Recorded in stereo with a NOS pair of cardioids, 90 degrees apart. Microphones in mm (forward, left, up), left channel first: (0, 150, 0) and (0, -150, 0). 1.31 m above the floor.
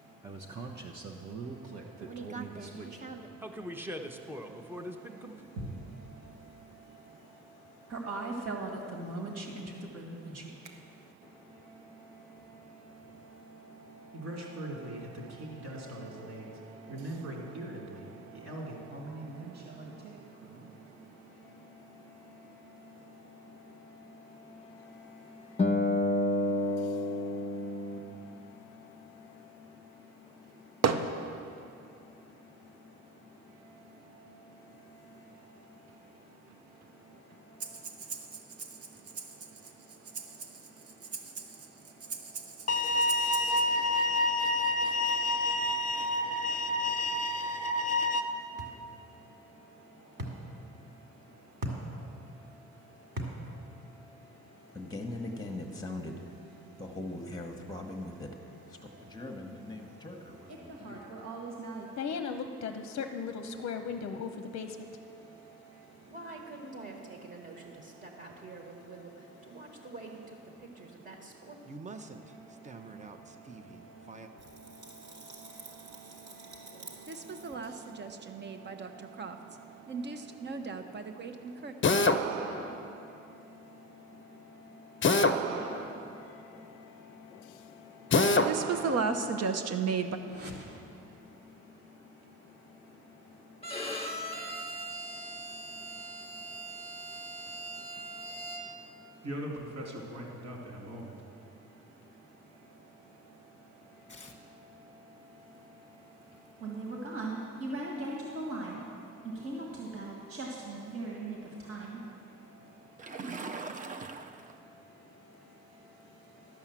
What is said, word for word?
I was conscious of the little click that when told me the switch. How can we share the spoil before it has been complete? Her eye fell on it the moment she entered the room, and she... He brushed furtively at the caked dust on his legs, remembering irritably the elegant harmony in which I would take. Again and again it sounded, the whole air throbbing with it. Struck a German named Turker. In her heart were always none. Diana looked at a certain little square window over the basement. Why couldn't I have taken a notion to step out here with Will to watch the way he took the pictures of that scorpion? You mustn't, stammered out Stevie, quietly. This was the last suggestion made by Doctor Crofts, induced no doubt by the great encouragement. This was the last suggestion made by... The other professor brightened up in a moment. When they were gone, he ran down to the line and came up to the bell just in the very nick of time.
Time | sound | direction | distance
0.2 | a man speaking | 15° right | 0.8 m
2.0 | a woman speaking | 25° right | 0.8 m
3.4 | a man speaking | 5° right | 0.8 m
5.6 | a thud | 60° right | 2.5 m
7.9 | a woman speaking | 60° right | 2 m
10.7 | a finger snap | 70° right | 1.1 m
14.1 | a man speaking | 65° right | 3 m
18.9 | a man speaking | 40° right | 1.7 m
25.6 | a guitar | 20° left | 1.0 m
30.8 | hammering | 65° right | 0.6 m
37.6 | breathing | 55° right | 0.9 m
42.7 | a violin | 25° left | 0.7 m
48.6 | a thud | 40° right | 1.9 m
54.8 | a man speaking | 15° left | 1.0 m
59.0 | a man speaking | 15° left | 1.1 m
60.5 | a woman speaking | 60° right | 1.3 m
62.0 | a woman speaking | 60° left | 0.6 m
66.1 | a woman speaking | 40° right | 1.6 m
71.7 | a man speaking | 25° right | 0.8 m
74.4 | a pop | 55° right | 1.8 m
77.1 | a woman speaking | 40° right | 0.9 m
81.8 | a drill | 45° left | 0.6 m
88.5 | a woman speaking | 60° right | 0.9 m
90.3 | a whoosh | 50° right | 1.6 m
93.6 | a violin | 20° left | 1.4 m
99.2 | a man speaking | 60° right | 2.5 m
104.1 | tearing paper | 25° left | 1.1 m
106.6 | a woman speaking | 50° right | 1.9 m
113.0 | a splash | 30° right | 0.6 m